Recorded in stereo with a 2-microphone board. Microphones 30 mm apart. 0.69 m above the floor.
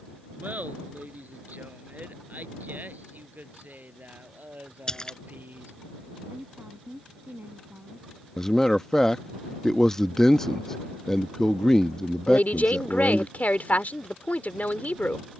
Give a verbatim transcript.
Well, ladies and gentlemen, I guess you could say that was a piece. As a matter of fact, it was the Densons and the Pilgrims and the Beckmans. Lady Jane Grey had carried fashion to the point of knowing Hebrew.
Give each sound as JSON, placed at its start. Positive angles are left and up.
{"t": 0.4, "sound": "laughter", "side_deg": -70}
{"t": 4.9, "sound": "a splash", "side_deg": 25}
{"t": 6.3, "sound": "a woman speaking", "side_deg": -80}
{"t": 8.4, "sound": "a man speaking", "side_deg": 15}
{"t": 12.3, "sound": "a woman speaking", "side_deg": 65}